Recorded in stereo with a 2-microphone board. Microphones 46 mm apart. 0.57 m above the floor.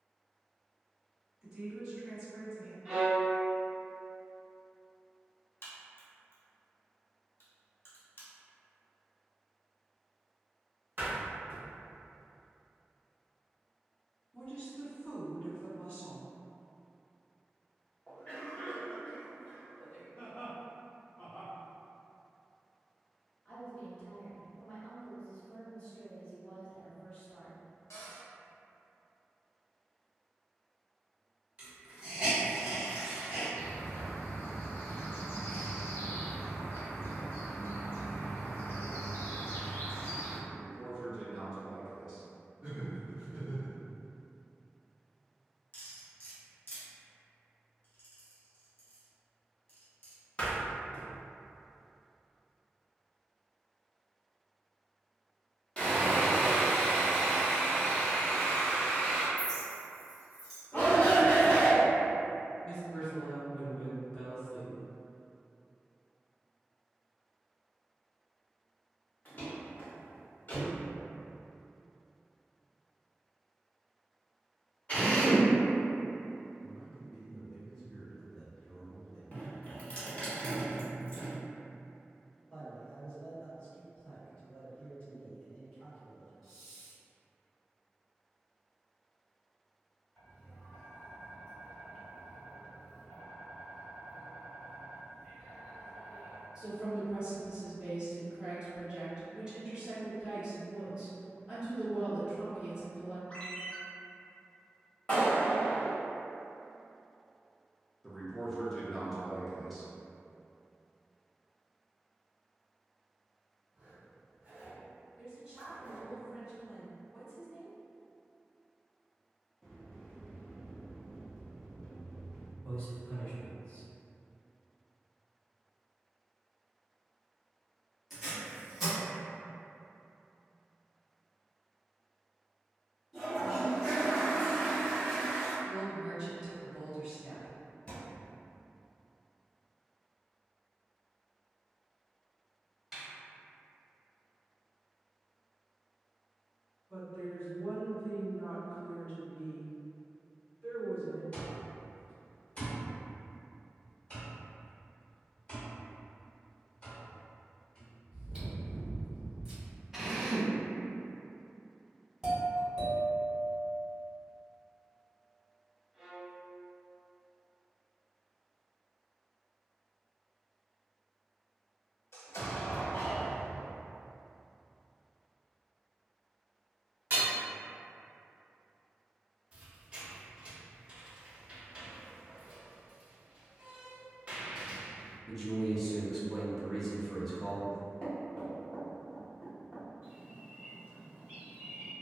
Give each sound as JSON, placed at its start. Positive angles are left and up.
{"t": 1.4, "sound": "a woman speaking", "side_deg": -10, "distance_m": 1.7}
{"t": 2.9, "sound": "a violin", "side_deg": -10, "distance_m": 1.2}
{"t": 5.6, "sound": "a crack", "side_deg": 55, "distance_m": 0.7}
{"t": 11.0, "sound": "a door slam", "side_deg": -45, "distance_m": 0.9}
{"t": 14.3, "sound": "a woman speaking", "side_deg": 30, "distance_m": 1.6}
{"t": 18.1, "sound": "a cough", "side_deg": 25, "distance_m": 1.0}
{"t": 20.1, "sound": "laughter", "side_deg": 45, "distance_m": 1.0}
{"t": 23.4, "sound": "a woman speaking", "side_deg": 30, "distance_m": 0.9}
{"t": 27.9, "sound": "a cupboard door", "side_deg": 75, "distance_m": 0.6}
{"t": 31.6, "sound": "a hiss", "side_deg": -25, "distance_m": 1.1}
{"t": 33.6, "sound": "a bird", "side_deg": 50, "distance_m": 0.6}
{"t": 40.5, "sound": "a man speaking", "side_deg": -10, "distance_m": 1.3}
{"t": 42.6, "sound": "laughter", "side_deg": -25, "distance_m": 0.8}
{"t": 45.7, "sound": "cutlery clinking", "side_deg": 50, "distance_m": 1.1}
{"t": 50.4, "sound": "a door slam", "side_deg": 30, "distance_m": 0.6}
{"t": 55.8, "sound": "sawing", "side_deg": 25, "distance_m": 0.9}
{"t": 59.4, "sound": "a clink", "side_deg": 5, "distance_m": 1.2}
{"t": 60.7, "sound": "a shout", "side_deg": 40, "distance_m": 1.1}
{"t": 62.6, "sound": "a man speaking", "side_deg": 20, "distance_m": 0.8}
{"t": 69.2, "sound": "a door slam", "side_deg": 45, "distance_m": 0.9}
{"t": 74.9, "sound": "a drill", "side_deg": 35, "distance_m": 1.1}
{"t": 76.6, "sound": "a man speaking", "side_deg": 15, "distance_m": 0.7}
{"t": 79.3, "sound": "dripping", "side_deg": 30, "distance_m": 1.0}
{"t": 82.5, "sound": "a man speaking", "side_deg": 30, "distance_m": 1.3}
{"t": 86.4, "sound": "a hiss", "side_deg": -5, "distance_m": 1.2}
{"t": 90.2, "sound": "tapping", "side_deg": 25, "distance_m": 1.7}
{"t": 96.5, "sound": "a woman speaking", "side_deg": -20, "distance_m": 1.4}
{"t": 103.3, "sound": "a ringtone", "side_deg": 25, "distance_m": 0.5}
{"t": 105.1, "sound": "a clap", "side_deg": 25, "distance_m": 1.3}
{"t": 108.0, "sound": "a man speaking", "side_deg": 5, "distance_m": 0.6}
{"t": 113.7, "sound": "a zipper", "side_deg": -40, "distance_m": 1.1}
{"t": 115.2, "sound": "a woman speaking", "side_deg": -15, "distance_m": 1.7}
{"t": 119.6, "sound": "a sliding door", "side_deg": 10, "distance_m": 0.6}
{"t": 122.6, "sound": "a man speaking", "side_deg": 20, "distance_m": 1.2}
{"t": 128.1, "sound": "tape being pulled", "side_deg": -5, "distance_m": 1.1}
{"t": 133.1, "sound": "a toilet flushing", "side_deg": -5, "distance_m": 1.2}
{"t": 135.7, "sound": "a woman speaking", "side_deg": -20, "distance_m": 0.7}
{"t": 137.9, "sound": "a thud", "side_deg": 25, "distance_m": 1.5}
{"t": 142.9, "sound": "a snare drum", "side_deg": -5, "distance_m": 0.8}
{"t": 146.9, "sound": "a woman speaking", "side_deg": 30, "distance_m": 1.5}
{"t": 151.3, "sound": "an alarm clock", "side_deg": 25, "distance_m": 1.0}
{"t": 158.1, "sound": "chewing", "side_deg": -20, "distance_m": 1.4}
{"t": 159.9, "sound": "a drill", "side_deg": -5, "distance_m": 0.5}
{"t": 162.2, "sound": "a doorbell", "side_deg": -10, "distance_m": 1.8}
{"t": 165.9, "sound": "a violin", "side_deg": -5, "distance_m": 0.5}
{"t": 172.1, "sound": "an explosion", "side_deg": 70, "distance_m": 0.8}
{"t": 177.1, "sound": "hammering", "side_deg": -45, "distance_m": 0.7}
{"t": 179.5, "sound": "a squeak", "side_deg": -25, "distance_m": 0.7}
{"t": 185.3, "sound": "a man speaking", "side_deg": 5, "distance_m": 0.6}
{"t": 187.7, "sound": "knocking", "side_deg": 25, "distance_m": 1.0}
{"t": 190.0, "sound": "a bird", "side_deg": -50, "distance_m": 0.8}